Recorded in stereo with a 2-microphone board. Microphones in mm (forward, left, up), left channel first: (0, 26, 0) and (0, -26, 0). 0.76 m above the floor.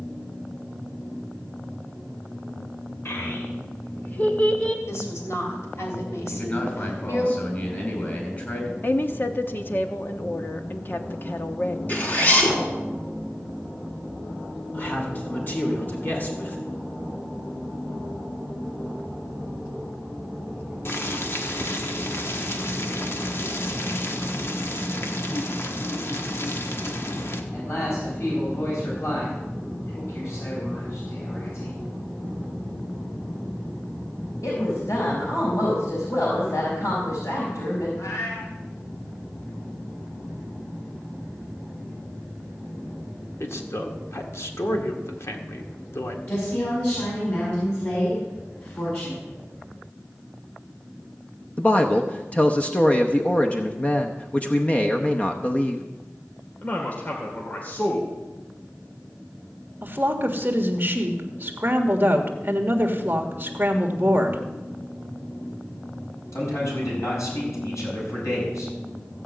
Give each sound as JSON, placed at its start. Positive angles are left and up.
{"t": 3.0, "sound": "a child speaking", "side_deg": 55, "distance_m": 2.5}
{"t": 4.9, "sound": "a woman speaking", "side_deg": 65, "distance_m": 4.0}
{"t": 6.3, "sound": "a man speaking", "side_deg": 35, "distance_m": 5.0}
{"t": 8.8, "sound": "a woman speaking", "side_deg": 40, "distance_m": 1.0}
{"t": 11.9, "sound": "a zipper", "side_deg": 35, "distance_m": 3.5}
{"t": 14.7, "sound": "a man speaking", "side_deg": 35, "distance_m": 3.5}
{"t": 20.9, "sound": "boiling", "side_deg": 50, "distance_m": 1.2}
{"t": 27.5, "sound": "a man speaking", "side_deg": 55, "distance_m": 4.5}
{"t": 34.4, "sound": "a woman speaking", "side_deg": 80, "distance_m": 4.5}
{"t": 38.0, "sound": "a cat meowing", "side_deg": 85, "distance_m": 2.5}
{"t": 43.4, "sound": "a man speaking", "side_deg": 65, "distance_m": 1.8}
{"t": 46.3, "sound": "a woman speaking", "side_deg": 50, "distance_m": 5.0}
{"t": 51.6, "sound": "a woman speaking", "side_deg": 25, "distance_m": 0.8}
{"t": 56.6, "sound": "a man speaking", "side_deg": 35, "distance_m": 2.0}
{"t": 59.8, "sound": "a woman speaking", "side_deg": -40, "distance_m": 1.5}
{"t": 66.3, "sound": "a man speaking", "side_deg": 75, "distance_m": 6.5}